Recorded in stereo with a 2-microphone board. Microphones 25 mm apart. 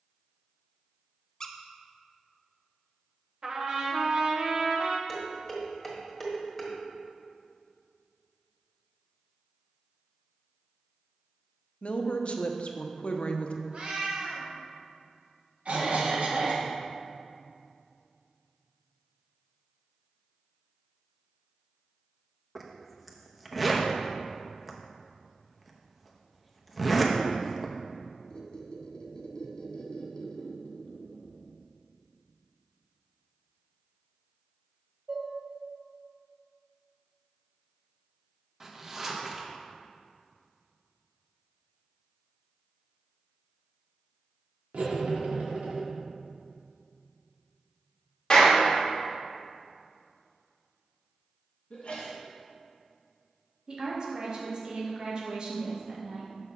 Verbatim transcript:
Milburgh's lips were quivering with The arts graduates gave a graduation dance that night.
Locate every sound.
1.4 s a squeak: 15° left (ahead or behind), 0.6 m
3.4 s a trumpet: 50° right (ahead or behind), 1.2 m
5.1 s dishes clattering: 5° left (ahead or behind), 1.6 m
11.8 s a woman speaking: 50° left (ahead or behind), 0.7 m
13.7 s a cat meowing: 55° right (ahead or behind), 1.9 m
15.7 s a cough: 55° right (ahead or behind), 1.6 m
22.6 s a zipper: 5° right (ahead or behind), 0.8 m
28.3 s a squeak: 35° left (ahead or behind), 1.5 m
35.1 s dishes clattering: 80° right, 3 m
38.6 s a zipper: 20° right (ahead or behind), 1.0 m
44.7 s cutlery clinking: 60° right (ahead or behind), 1.8 m
48.3 s a clap: 30° left (ahead or behind), 2 m
51.7 s a sneeze: 60° left (ahead or behind), 2.5 m
53.7 s a woman speaking: 30° right (ahead or behind), 1.8 m